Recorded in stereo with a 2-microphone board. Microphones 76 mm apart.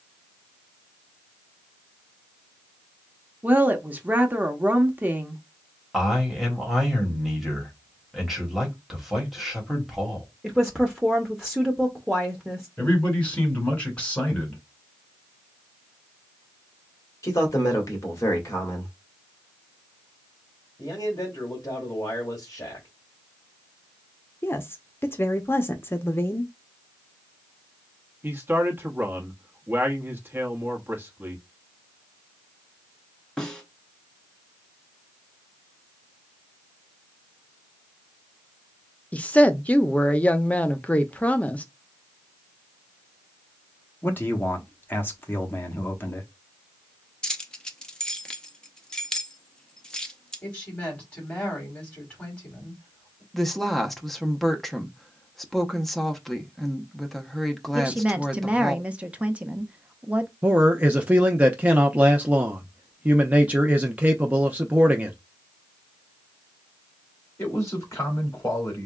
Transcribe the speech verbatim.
Well, it was rather a rum thing. I am Iron Kneader, and should like to fight Shepherd Paul. It was performed with suitable quietness. Everybody seemed much excited. She thought the meadow people very common. The young inventor looked out of the wireless shack. Yes, it's very pleasant, said Levine. He started to run, wagging his tail more briskly. He said you were a young man of great promise. What do you want? Asked the old man who opened it. If she meant to marry Mister Twentyman. This last was from Bertram, spoken softly and with a hurried glance toward the hall. If she meant to marry Mister Twentyman, what? Horror is a feeling that cannot last long. Human nature is incapable of supporting it. It was of common quality.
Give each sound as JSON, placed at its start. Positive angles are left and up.
{"t": 3.4, "sound": "a woman speaking", "side_deg": -20, "distance_m": 0.8}
{"t": 5.9, "sound": "a man speaking", "side_deg": 0, "distance_m": 1.5}
{"t": 10.4, "sound": "a woman speaking", "side_deg": -5, "distance_m": 0.8}
{"t": 12.8, "sound": "a man speaking", "side_deg": 20, "distance_m": 2.5}
{"t": 17.2, "sound": "a man speaking", "side_deg": 40, "distance_m": 1.7}
{"t": 20.8, "sound": "a man speaking", "side_deg": 50, "distance_m": 1.9}
{"t": 24.4, "sound": "a woman speaking", "side_deg": 30, "distance_m": 0.6}
{"t": 28.2, "sound": "a man speaking", "side_deg": -25, "distance_m": 1.1}
{"t": 33.4, "sound": "a snare drum", "side_deg": 10, "distance_m": 1.3}
{"t": 39.1, "sound": "a woman speaking", "side_deg": 20, "distance_m": 0.6}
{"t": 44.0, "sound": "a man speaking", "side_deg": 30, "distance_m": 1.0}
{"t": 47.2, "sound": "keys jangling", "side_deg": 10, "distance_m": 0.6}
{"t": 50.4, "sound": "a woman speaking", "side_deg": 20, "distance_m": 2.5}
{"t": 53.3, "sound": "a woman speaking", "side_deg": 5, "distance_m": 0.6}
{"t": 57.8, "sound": "a woman speaking", "side_deg": -15, "distance_m": 0.6}
{"t": 60.4, "sound": "a man speaking", "side_deg": -20, "distance_m": 0.6}
{"t": 67.4, "sound": "a man speaking", "side_deg": 40, "distance_m": 2.5}